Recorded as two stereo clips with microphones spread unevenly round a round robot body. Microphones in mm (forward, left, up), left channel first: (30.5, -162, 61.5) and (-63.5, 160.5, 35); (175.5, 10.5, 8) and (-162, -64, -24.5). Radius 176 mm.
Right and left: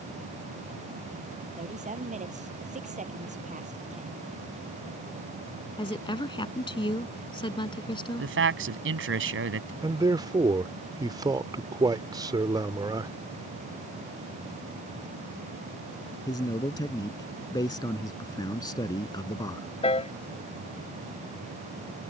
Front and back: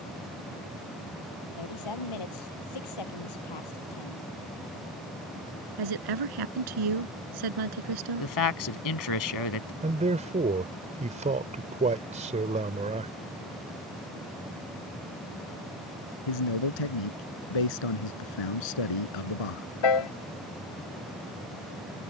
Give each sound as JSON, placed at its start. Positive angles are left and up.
{"t": 1.6, "sound": "a woman speaking", "azimuth_deg": 35}
{"t": 5.8, "sound": "a woman speaking", "azimuth_deg": -150}
{"t": 8.2, "sound": "a man speaking", "azimuth_deg": 50}
{"t": 9.8, "sound": "a man speaking", "azimuth_deg": 160}
{"t": 16.3, "sound": "a man speaking", "azimuth_deg": 5}
{"t": 19.8, "sound": "a piano", "azimuth_deg": 0}